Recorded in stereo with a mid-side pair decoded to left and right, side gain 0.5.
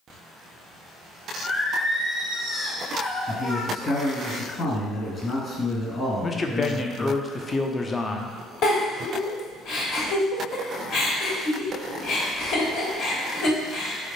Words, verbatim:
He was discovering with decline that it was not smooth at all. Mister Benyon urged the fielders on.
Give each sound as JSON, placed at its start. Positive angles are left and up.
{"t": 1.4, "sound": "singing", "azimuth_deg": 45, "distance_m": 1.3}
{"t": 3.3, "sound": "a man speaking", "azimuth_deg": 35, "distance_m": 2.0}
{"t": 6.2, "sound": "a man speaking", "azimuth_deg": 30, "distance_m": 0.7}
{"t": 8.6, "sound": "a giggle", "azimuth_deg": 65, "distance_m": 1.8}